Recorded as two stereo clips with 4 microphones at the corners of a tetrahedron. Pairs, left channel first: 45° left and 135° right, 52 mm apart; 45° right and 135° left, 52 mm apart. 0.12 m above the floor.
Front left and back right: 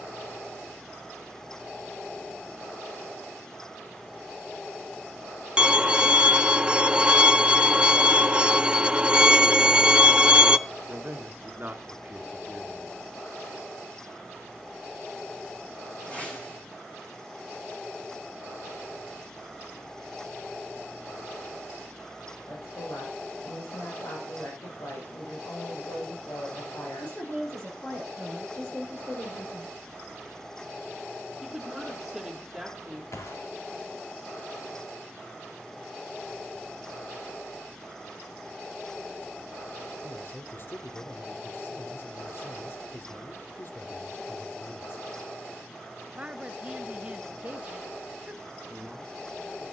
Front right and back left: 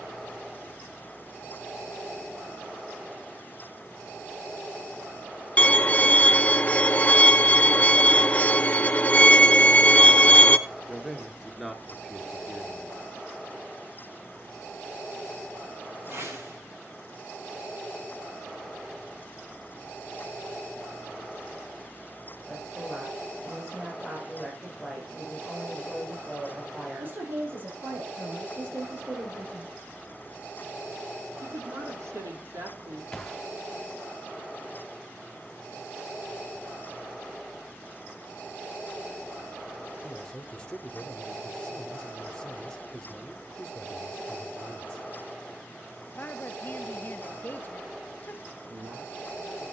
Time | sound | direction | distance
5.6 | a violin | 80° right | 0.6 m
10.9 | a man speaking | 140° right | 1.6 m
16.0 | a whoosh | 105° left | 4 m
22.5 | a woman speaking | 50° left | 8.5 m
27.0 | a woman speaking | 85° left | 5.5 m
31.4 | a woman speaking | 135° left | 4 m
33.1 | a gunshot | 40° left | 2.5 m
40.0 | a man speaking | 25° left | 2 m
46.1 | a woman speaking | 80° right | 1.5 m
48.5 | a man speaking | 135° left | 4 m